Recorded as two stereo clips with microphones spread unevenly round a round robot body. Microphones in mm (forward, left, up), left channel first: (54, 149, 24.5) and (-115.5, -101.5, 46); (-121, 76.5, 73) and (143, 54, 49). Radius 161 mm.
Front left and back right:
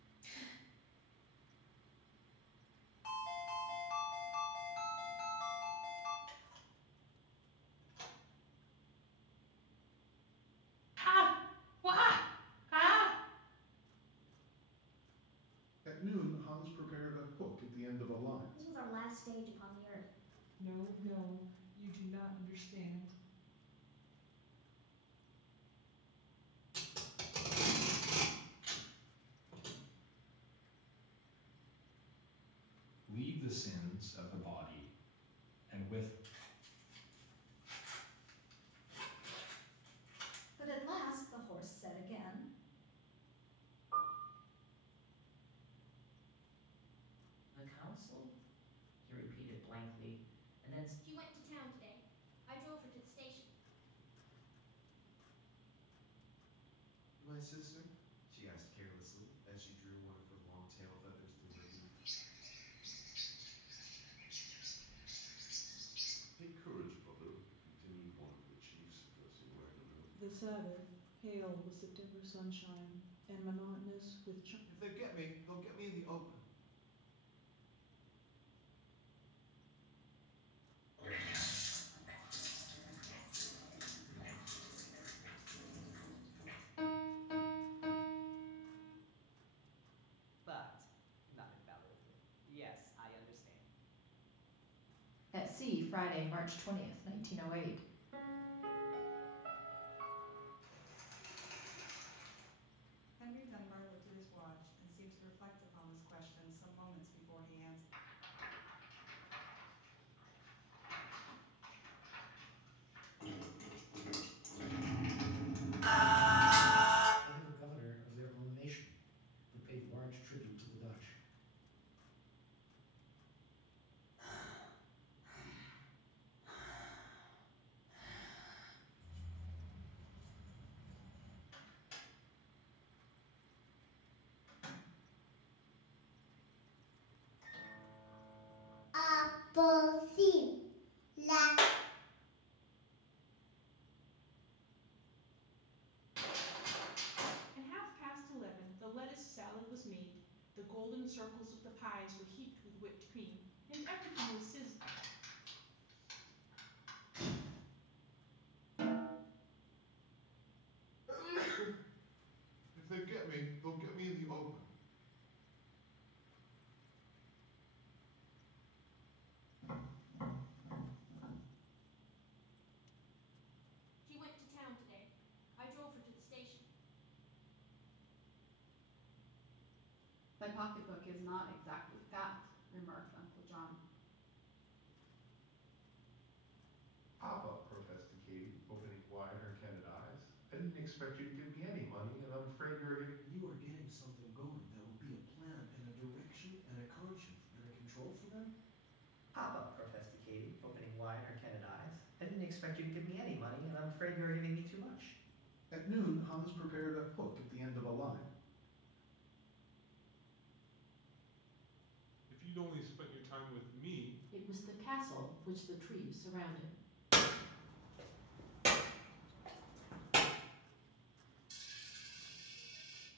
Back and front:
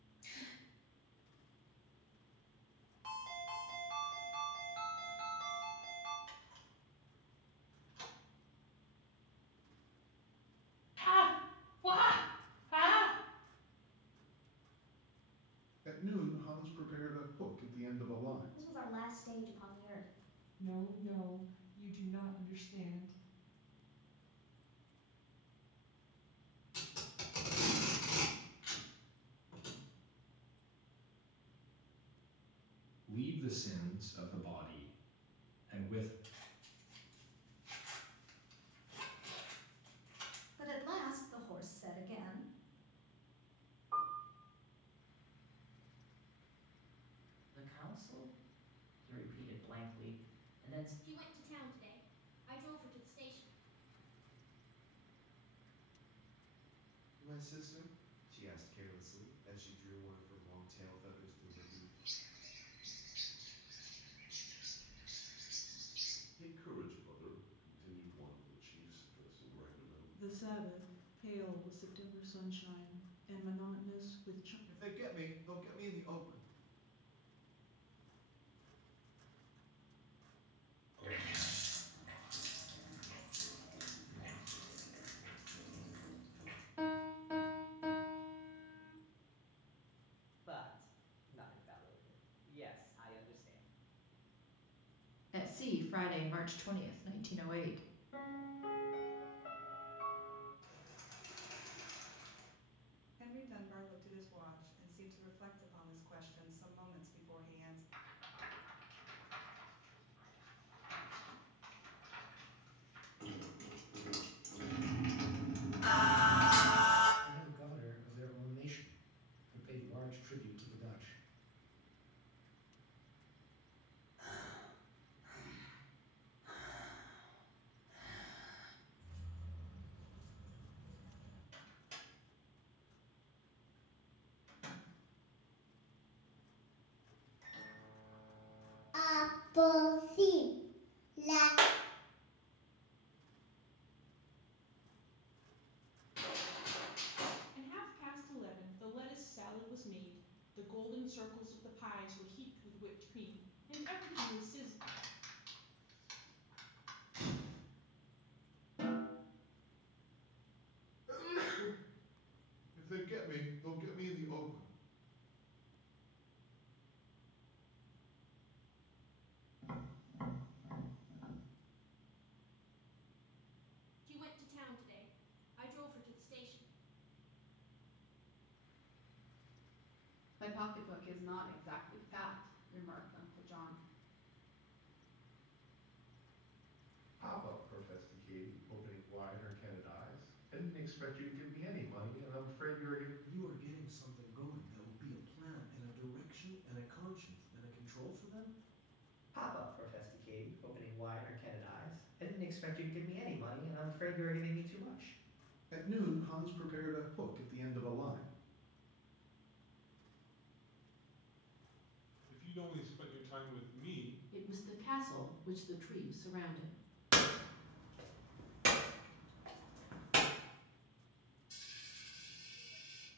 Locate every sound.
0.2 s a gasp: 135° left, 0.7 m
3.0 s a ringtone: 35° left, 1.0 m
6.3 s a camera shutter: 50° right, 0.7 m
11.0 s a scream: 120° right, 0.6 m
15.8 s a man speaking: 60° right, 0.9 m
18.6 s a woman speaking: straight behind, 0.7 m
20.6 s a woman speaking: 175° right, 1.1 m
26.7 s tape being pulled: 160° left, 1.1 m
33.1 s a man speaking: 35° left, 1.5 m
36.2 s a zipper: 30° left, 1.4 m
40.6 s a woman speaking: 10° right, 0.9 m
43.9 s a piano: 5° left, 1.4 m
47.5 s a man speaking: 5° right, 1.5 m
51.0 s a woman speaking: 55° right, 0.8 m
57.2 s a man speaking: 25° left, 1.5 m
61.5 s a bird: 35° left, 1.6 m
66.4 s a man speaking: 120° right, 0.7 m
70.2 s a woman speaking: 165° left, 0.6 m
74.7 s a man speaking: 30° left, 1.2 m
81.0 s a running tap: 5° right, 0.9 m
86.8 s a piano: 75° left, 0.7 m
90.5 s a man speaking: 95° right, 0.6 m
95.3 s a woman speaking: 135° left, 0.7 m
98.1 s a piano: 160° right, 0.5 m
100.6 s a bird: 100° left, 0.8 m
103.2 s a woman speaking: 25° left, 0.9 m
107.9 s a rattle: 15° left, 1.4 m
113.2 s dripping: 35° left, 1.5 m
115.8 s singing: 165° right, 0.8 m
117.2 s a man speaking: 5° right, 1.5 m
124.2 s a gasp: straight ahead, 1.4 m
129.0 s keys jangling: 10° right, 1.2 m
131.5 s a microwave: 60° left, 1.2 m
137.4 s a microwave: 60° left, 1.2 m
138.9 s singing: 105° left, 0.6 m
141.6 s a clap: 30° left, 0.6 m
146.2 s a gunshot: 135° right, 1.1 m
147.6 s a woman speaking: 140° right, 0.7 m
153.7 s crushing: 5° right, 1.7 m
157.1 s a camera shutter: 40° right, 0.5 m
158.8 s a snare drum: 80° right, 0.7 m
161.1 s a sneeze: 140° left, 0.9 m
162.8 s a man speaking: 135° right, 1.1 m
169.6 s tapping: 80° left, 1.2 m
174.1 s a woman speaking: 25° left, 1.1 m
180.4 s a woman speaking: 165° left, 0.8 m
187.2 s a man speaking: 125° right, 1.5 m
193.2 s a man speaking: 20° right, 0.5 m
199.3 s a man speaking: 140° right, 0.9 m
205.7 s a man speaking: 5° left, 0.8 m
212.3 s a man speaking: 125° right, 0.6 m
214.3 s a woman speaking: 140° left, 0.8 m
217.1 s hammering: 55° right, 0.5 m
221.5 s a dropped coin: 120° right, 1.0 m